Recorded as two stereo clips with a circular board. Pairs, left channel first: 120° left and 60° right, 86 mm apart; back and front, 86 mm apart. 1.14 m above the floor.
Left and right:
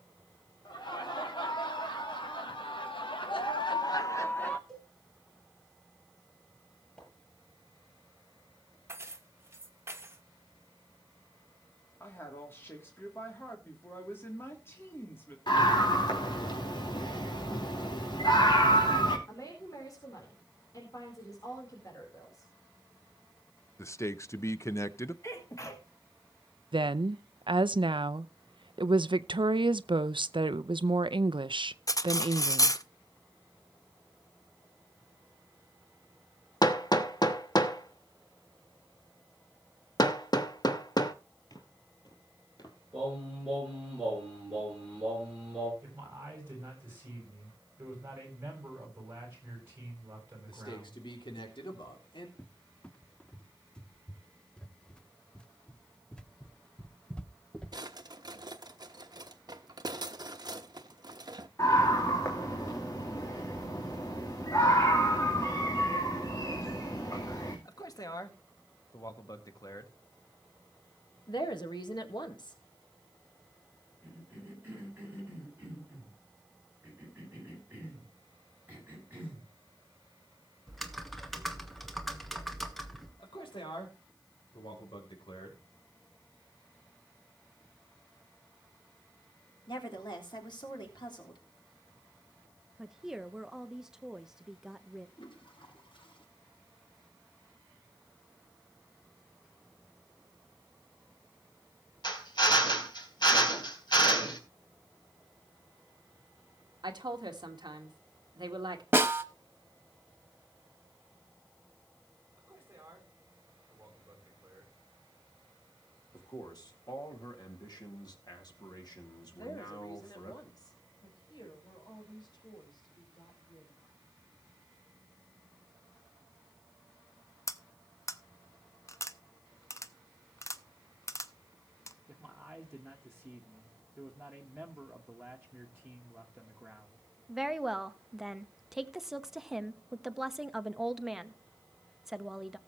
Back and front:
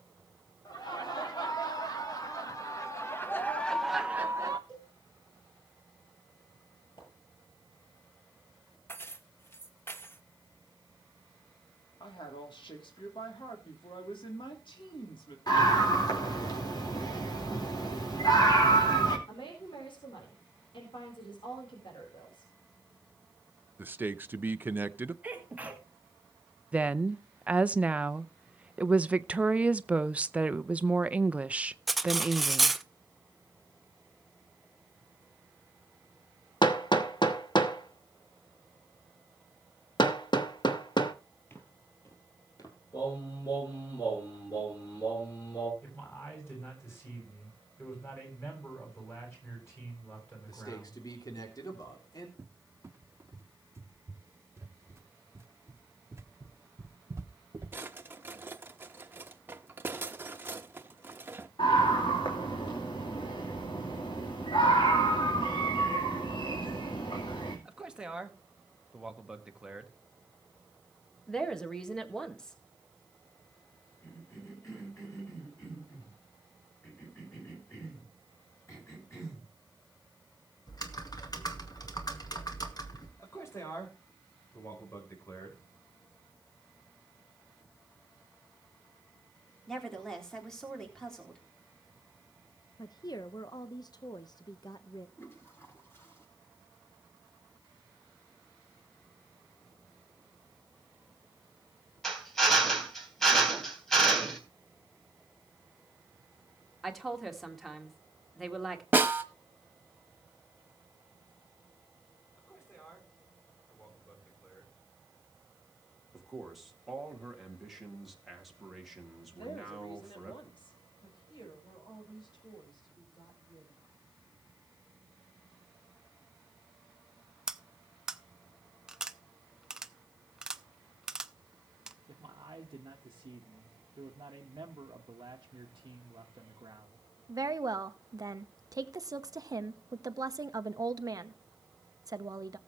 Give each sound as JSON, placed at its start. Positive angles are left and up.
{"t": 0.7, "sound": "laughter", "azimuth_deg": 145, "distance_m": 3.0}
{"t": 4.7, "sound": "a cowbell", "azimuth_deg": -155, "distance_m": 8.0}
{"t": 7.0, "sound": "a splash", "azimuth_deg": -155, "distance_m": 8.5}
{"t": 8.9, "sound": "keys jangling", "azimuth_deg": -120, "distance_m": 0.9}
{"t": 12.0, "sound": "a woman speaking", "azimuth_deg": -175, "distance_m": 3.0}
{"t": 15.5, "sound": "a scream", "azimuth_deg": 145, "distance_m": 4.5}
{"t": 19.3, "sound": "a woman speaking", "azimuth_deg": 165, "distance_m": 4.0}
{"t": 23.8, "sound": "a man speaking", "azimuth_deg": 65, "distance_m": 0.7}
{"t": 25.2, "sound": "a sneeze", "azimuth_deg": 70, "distance_m": 2.0}
{"t": 26.7, "sound": "a woman speaking", "azimuth_deg": -75, "distance_m": 0.6}
{"t": 31.9, "sound": "cutlery clinking", "azimuth_deg": 90, "distance_m": 0.6}
{"t": 36.6, "sound": "hammering", "azimuth_deg": 155, "distance_m": 1.1}
{"t": 41.5, "sound": "footsteps", "azimuth_deg": 125, "distance_m": 1.6}
{"t": 42.9, "sound": "singing", "azimuth_deg": -140, "distance_m": 10.0}
{"t": 45.8, "sound": "a man speaking", "azimuth_deg": -120, "distance_m": 8.0}
{"t": 50.5, "sound": "a man speaking", "azimuth_deg": 140, "distance_m": 3.0}
{"t": 52.4, "sound": "a cupboard door", "azimuth_deg": 45, "distance_m": 0.8}
{"t": 57.7, "sound": "a drawer", "azimuth_deg": -60, "distance_m": 0.9}
{"t": 61.6, "sound": "a scream", "azimuth_deg": 170, "distance_m": 2.5}
{"t": 67.7, "sound": "a man speaking", "azimuth_deg": 80, "distance_m": 1.7}
{"t": 71.3, "sound": "a woman speaking", "azimuth_deg": 95, "distance_m": 1.7}
{"t": 74.0, "sound": "a cough", "azimuth_deg": -125, "distance_m": 9.0}
{"t": 80.7, "sound": "typing on a keyboard", "azimuth_deg": -150, "distance_m": 1.4}
{"t": 83.2, "sound": "a man speaking", "azimuth_deg": 125, "distance_m": 4.0}
{"t": 89.7, "sound": "a woman speaking", "azimuth_deg": 95, "distance_m": 3.5}
{"t": 92.8, "sound": "a woman speaking", "azimuth_deg": -145, "distance_m": 0.6}
{"t": 95.2, "sound": "a toilet flushing", "azimuth_deg": 120, "distance_m": 6.0}
{"t": 102.0, "sound": "a drill", "azimuth_deg": 95, "distance_m": 3.5}
{"t": 106.8, "sound": "a woman speaking", "azimuth_deg": -90, "distance_m": 1.7}
{"t": 108.9, "sound": "a snare drum", "azimuth_deg": -35, "distance_m": 1.0}
{"t": 112.3, "sound": "a man speaking", "azimuth_deg": -120, "distance_m": 6.5}
{"t": 116.1, "sound": "a man speaking", "azimuth_deg": 85, "distance_m": 2.5}
{"t": 119.3, "sound": "a woman speaking", "azimuth_deg": 160, "distance_m": 2.0}
{"t": 121.0, "sound": "a woman speaking", "azimuth_deg": 150, "distance_m": 5.0}
{"t": 127.5, "sound": "cutlery clinking", "azimuth_deg": 80, "distance_m": 0.6}
{"t": 132.1, "sound": "a man speaking", "azimuth_deg": 30, "distance_m": 1.4}
{"t": 137.3, "sound": "a woman speaking", "azimuth_deg": 25, "distance_m": 0.9}